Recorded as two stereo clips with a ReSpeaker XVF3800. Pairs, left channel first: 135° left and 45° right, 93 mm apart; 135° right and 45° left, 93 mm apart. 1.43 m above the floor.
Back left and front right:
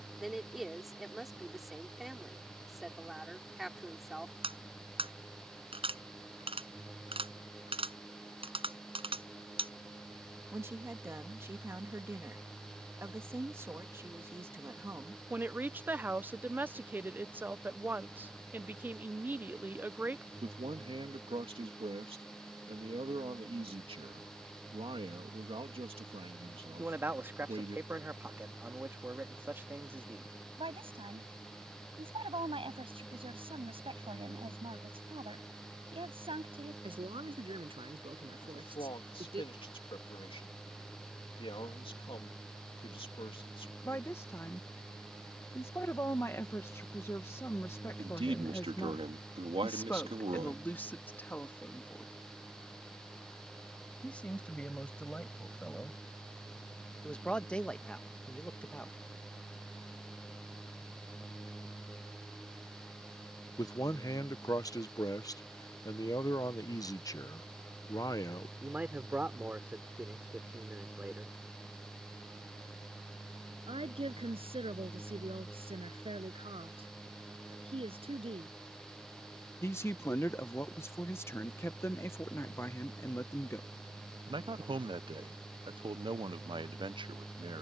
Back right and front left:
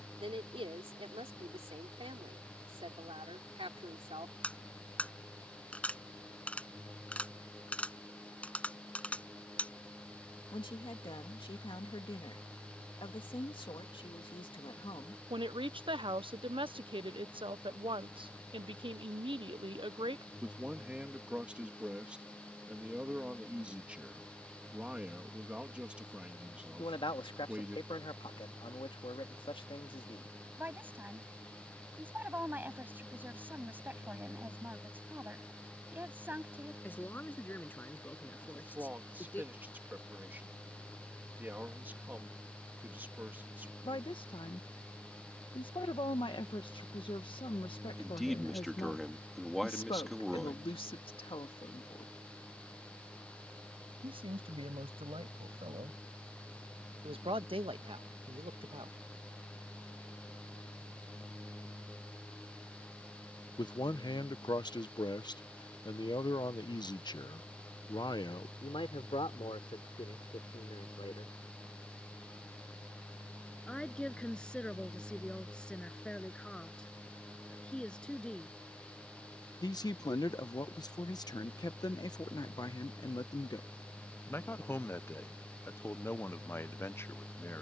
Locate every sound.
0.2 s a woman speaking: 45° left
4.4 s cutlery clinking: 60° right
10.5 s a woman speaking: 105° right
15.3 s a woman speaking: 25° left
20.4 s a man speaking: 30° right
26.8 s a man speaking: 110° right
30.6 s a woman speaking: 25° right
36.8 s a man speaking: 65° right
38.4 s a man speaking: 115° left
43.8 s a woman speaking: 160° right
48.0 s a man speaking: 45° right
49.6 s a woman speaking: 155° right
54.0 s a man speaking: 60° left
57.0 s a man speaking: 55° left
63.6 s a man speaking: 175° right
68.6 s a man speaking: 115° right
73.7 s a woman speaking: 55° right
79.6 s a man speaking: 165° right
84.3 s a man speaking: 70° right